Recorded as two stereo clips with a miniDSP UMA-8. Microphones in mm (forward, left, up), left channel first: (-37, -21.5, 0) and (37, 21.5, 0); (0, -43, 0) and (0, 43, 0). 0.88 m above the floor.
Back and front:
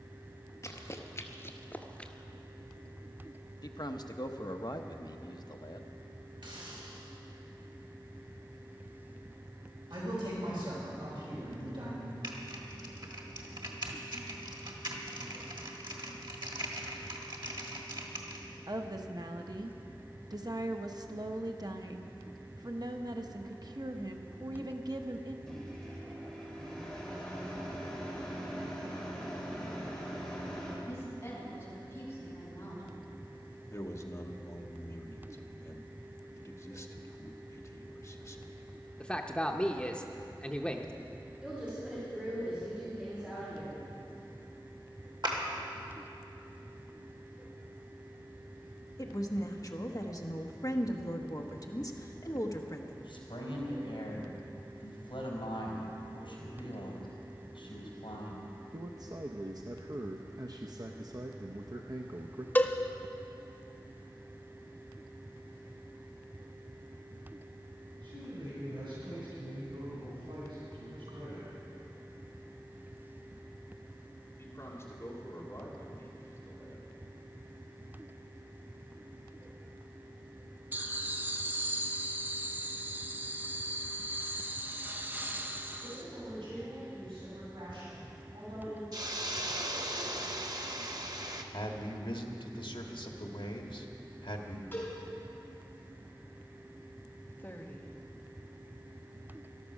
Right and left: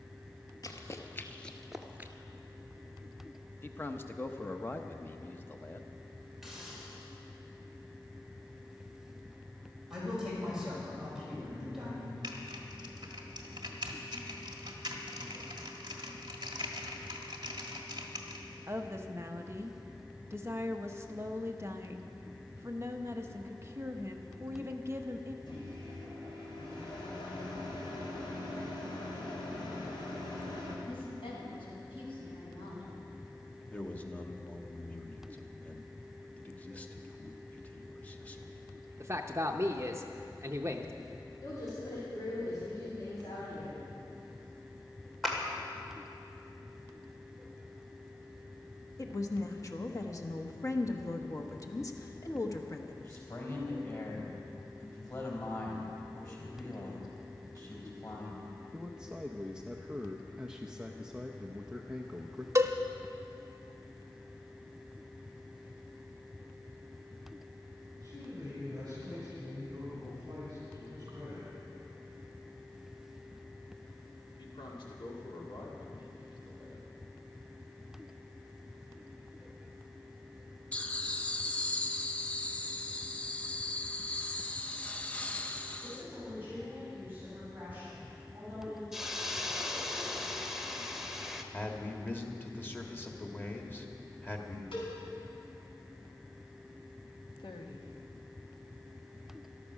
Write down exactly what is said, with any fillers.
He promised to go for a ride with me, mused the lad. I will take my supper up here in the dining room. Of this malady, Desire was slowly dying, for no medicine could cure him or even give him anything. There was none among the myriads of men that existed who would pity or assist me. The fact about me is, and he winked, you'll just put it through as you do things out here. It was natural that as an old friend of Lord Warburton's, an older friend that sprang into the air and fled a mile where she realized that she was flying. He looked sideways at her as she sat beside him with her ankle gripped. Seems like it has taste in the notable places to its credit. He promised to go for a ride with me. This is a legitimate use of repression, although... Had we risen to the surface of the waves? Had we... thirty.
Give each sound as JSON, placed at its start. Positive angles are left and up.
{"t": 0.6, "sound": "running footsteps", "azimuth_deg": -110, "distance_m": 1.2}
{"t": 3.6, "sound": "a man speaking", "azimuth_deg": -150, "distance_m": 0.8}
{"t": 6.4, "sound": "a hiss", "azimuth_deg": 5, "distance_m": 3.0}
{"t": 9.9, "sound": "a man speaking", "azimuth_deg": 5, "distance_m": 5.0}
{"t": 12.2, "sound": "typing on a keyboard", "azimuth_deg": 55, "distance_m": 1.6}
{"t": 18.7, "sound": "a woman speaking", "azimuth_deg": 40, "distance_m": 0.9}
{"t": 25.5, "sound": "a microwave", "azimuth_deg": -65, "distance_m": 3.5}
{"t": 30.9, "sound": "a woman speaking", "azimuth_deg": -90, "distance_m": 5.0}
{"t": 33.7, "sound": "a man speaking", "azimuth_deg": -150, "distance_m": 1.0}
{"t": 39.0, "sound": "a man speaking", "azimuth_deg": 135, "distance_m": 0.7}
{"t": 41.4, "sound": "a woman speaking", "azimuth_deg": -50, "distance_m": 3.5}
{"t": 45.2, "sound": "a clap", "azimuth_deg": 0, "distance_m": 2.5}
{"t": 49.0, "sound": "a woman speaking", "azimuth_deg": -125, "distance_m": 1.1}
{"t": 53.0, "sound": "a man speaking", "azimuth_deg": -140, "distance_m": 4.0}
{"t": 58.7, "sound": "a man speaking", "azimuth_deg": 15, "distance_m": 0.7}
{"t": 62.5, "sound": "a cowbell", "azimuth_deg": 140, "distance_m": 0.7}
{"t": 68.0, "sound": "a man speaking", "azimuth_deg": 40, "distance_m": 4.5}
{"t": 74.4, "sound": "a man speaking", "azimuth_deg": -95, "distance_m": 2.5}
{"t": 80.7, "sound": "laughter", "azimuth_deg": -25, "distance_m": 0.8}
{"t": 85.8, "sound": "a woman speaking", "azimuth_deg": 25, "distance_m": 5.5}
{"t": 88.9, "sound": "a hiss", "azimuth_deg": 5, "distance_m": 1.0}
{"t": 91.5, "sound": "a man speaking", "azimuth_deg": -155, "distance_m": 1.5}
{"t": 94.7, "sound": "a cowbell", "azimuth_deg": -85, "distance_m": 4.0}
{"t": 97.4, "sound": "a woman speaking", "azimuth_deg": -90, "distance_m": 1.3}